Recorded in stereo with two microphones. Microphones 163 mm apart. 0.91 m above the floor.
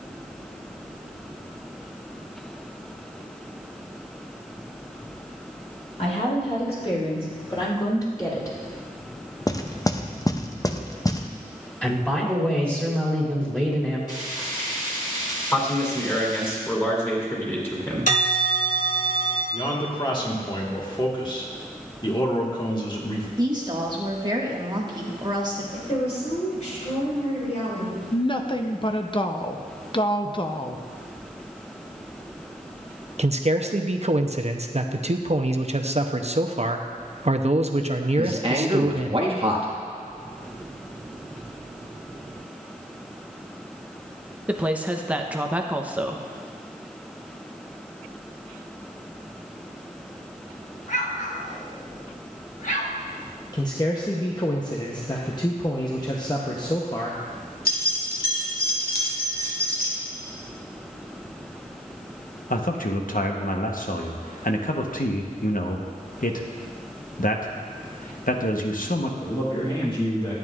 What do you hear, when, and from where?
6.0 s a woman speaking: 45° left (ahead or behind), 4 m; by 8.6 s 20° left (ahead or behind), 3 m
9.5 s knocking: 20° left (ahead or behind), 0.5 m
11.8 s a man speaking: 5° left (ahead or behind), 2.5 m
14.1 s frying: 30° left (ahead or behind), 3.5 m
15.5 s a man speaking: 15° left (ahead or behind), 2.5 m
18.1 s a bell: 55° left (ahead or behind), 1.3 m
19.5 s a man speaking: 30° left (ahead or behind), 1.5 m
23.4 s a woman speaking: 25° right (ahead or behind), 1.5 m
25.7 s a woman speaking: 50° left (ahead or behind), 4 m
28.1 s a woman speaking: 35° left (ahead or behind), 0.6 m
33.2 s a man speaking: 45° right (ahead or behind), 0.7 m
38.2 s a man speaking: 35° right (ahead or behind), 1.5 m
44.5 s a woman speaking: 10° right (ahead or behind), 0.7 m
50.9 s an explosion: 55° left (ahead or behind), 1.0 m
53.5 s a man speaking: 25° left (ahead or behind), 0.8 m
57.6 s keys jangling: 75° left (ahead or behind), 1.7 m
62.5 s a man speaking: 65° left (ahead or behind), 0.9 m
69.2 s a man speaking: 30° left (ahead or behind), 1.5 m